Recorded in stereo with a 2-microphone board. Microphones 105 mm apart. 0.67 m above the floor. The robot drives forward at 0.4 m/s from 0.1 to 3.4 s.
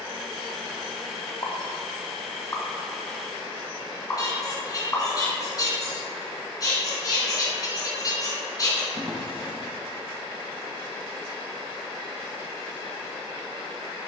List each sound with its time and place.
1.4 s a pop: 35° left (ahead or behind), 0.8 m; by 5.0 s 20° left (ahead or behind), 1.5 m
4.2 s a squeak: 35° left (ahead or behind), 2 m
8.9 s a drawer: 50° right (ahead or behind), 1.8 m